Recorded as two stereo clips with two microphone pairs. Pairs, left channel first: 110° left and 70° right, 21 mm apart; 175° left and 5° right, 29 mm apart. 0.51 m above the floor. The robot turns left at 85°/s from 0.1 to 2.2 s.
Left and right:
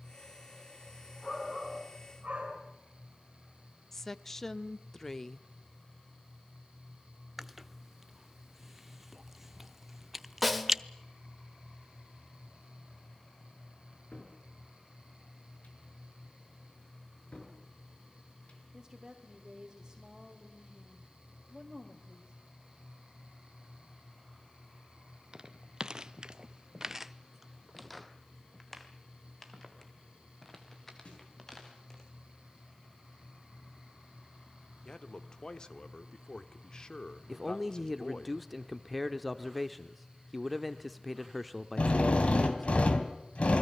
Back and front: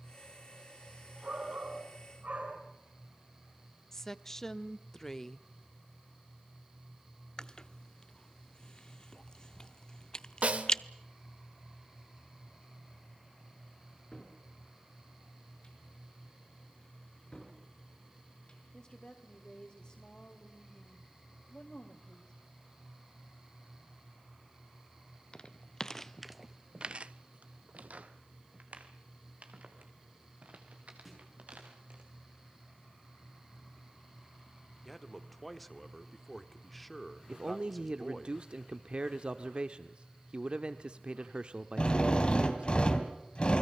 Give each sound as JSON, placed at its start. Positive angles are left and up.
{"t": 1.2, "sound": "a shout", "azimuth_deg": 40, "distance_m": 4.5}
{"t": 3.9, "sound": "a woman speaking", "azimuth_deg": 145, "distance_m": 0.7}
{"t": 7.4, "sound": "chewing", "azimuth_deg": -150, "distance_m": 0.7}
{"t": 10.4, "sound": "a snare drum", "azimuth_deg": 25, "distance_m": 1.6}
{"t": 14.1, "sound": "a cupboard door", "azimuth_deg": 125, "distance_m": 5.0}
{"t": 18.7, "sound": "a woman speaking", "azimuth_deg": -145, "distance_m": 2.5}
{"t": 25.3, "sound": "footsteps", "azimuth_deg": -125, "distance_m": 1.1}
{"t": 31.1, "sound": "a snare drum", "azimuth_deg": 85, "distance_m": 8.0}
{"t": 34.9, "sound": "a man speaking", "azimuth_deg": 95, "distance_m": 1.2}
{"t": 37.3, "sound": "a man speaking", "azimuth_deg": 20, "distance_m": 0.9}
{"t": 41.8, "sound": "a drill", "azimuth_deg": 130, "distance_m": 2.5}